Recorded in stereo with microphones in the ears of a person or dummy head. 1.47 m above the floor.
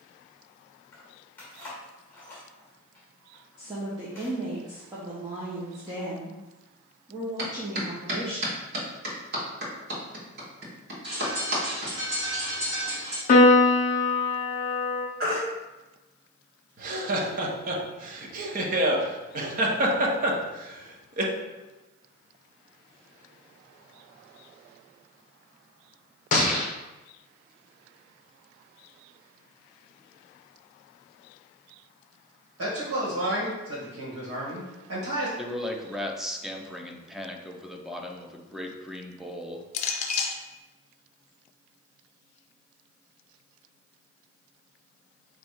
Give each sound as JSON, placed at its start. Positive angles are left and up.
{"t": 0.9, "sound": "keys jangling", "side_deg": 10, "distance_m": 1.4}
{"t": 3.6, "sound": "a woman speaking", "side_deg": -20, "distance_m": 0.8}
{"t": 7.4, "sound": "a clap", "side_deg": -60, "distance_m": 1.8}
{"t": 11.0, "sound": "a bird", "side_deg": -60, "distance_m": 1.8}
{"t": 13.3, "sound": "a piano", "side_deg": 40, "distance_m": 0.6}
{"t": 15.2, "sound": "a baby crying", "side_deg": -70, "distance_m": 1.8}
{"t": 16.8, "sound": "laughter", "side_deg": -50, "distance_m": 1.0}
{"t": 26.3, "sound": "a gunshot", "side_deg": 35, "distance_m": 0.7}
{"t": 32.6, "sound": "a man speaking", "side_deg": -70, "distance_m": 1.9}
{"t": 35.4, "sound": "a man speaking", "side_deg": 0, "distance_m": 0.6}
{"t": 39.7, "sound": "a clink", "side_deg": 45, "distance_m": 0.6}